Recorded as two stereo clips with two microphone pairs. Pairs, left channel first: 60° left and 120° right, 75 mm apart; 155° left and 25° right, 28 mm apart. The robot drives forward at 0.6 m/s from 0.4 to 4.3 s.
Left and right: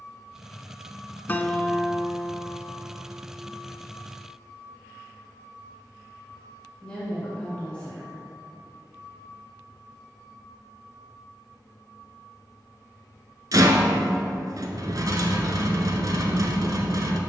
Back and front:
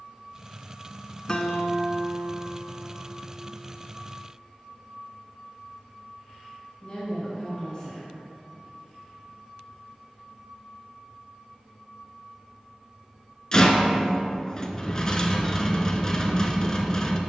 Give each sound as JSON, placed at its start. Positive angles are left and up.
{"t": 1.3, "sound": "a guitar", "azimuth_deg": 105, "distance_m": 0.5}
{"t": 6.8, "sound": "a woman speaking", "azimuth_deg": 125, "distance_m": 1.5}
{"t": 13.5, "sound": "a rattle", "azimuth_deg": -145, "distance_m": 0.6}